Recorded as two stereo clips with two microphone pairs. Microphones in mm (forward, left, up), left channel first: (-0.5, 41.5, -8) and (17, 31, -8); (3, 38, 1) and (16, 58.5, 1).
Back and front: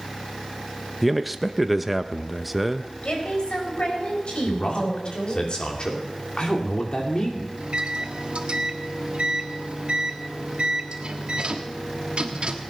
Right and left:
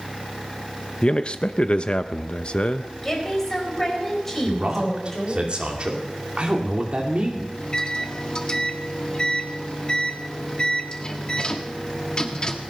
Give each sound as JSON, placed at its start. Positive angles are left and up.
{"t": 1.0, "sound": "a man speaking", "azimuth_deg": -120, "distance_m": 0.6}
{"t": 3.0, "sound": "a woman speaking", "azimuth_deg": 165, "distance_m": 4.0}
{"t": 4.5, "sound": "a man speaking", "azimuth_deg": 105, "distance_m": 2.5}
{"t": 7.6, "sound": "a microwave", "azimuth_deg": -60, "distance_m": 1.3}